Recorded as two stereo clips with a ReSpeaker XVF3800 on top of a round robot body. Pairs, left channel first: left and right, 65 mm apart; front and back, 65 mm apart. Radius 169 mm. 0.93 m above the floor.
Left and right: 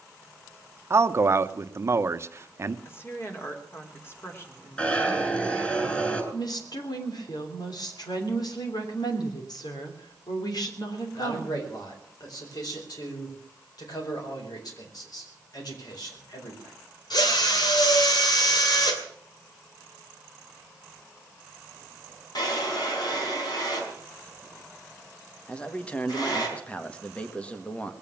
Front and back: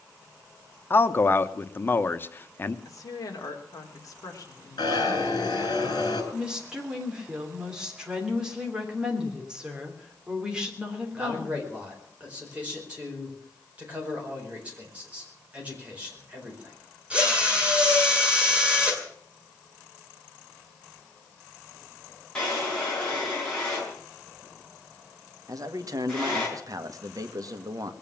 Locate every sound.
0.9 s a man speaking: 50° right, 1.2 m
2.9 s a woman speaking: 40° left, 3.5 m
4.8 s a zipper: 20° left, 7 m
6.3 s a woman speaking: 100° left, 3 m
11.1 s a man speaking: 110° left, 5 m
17.1 s a drill: 105° left, 2.5 m
22.4 s a drawer: 80° left, 4.5 m
25.5 s a man speaking: 160° left, 1.5 m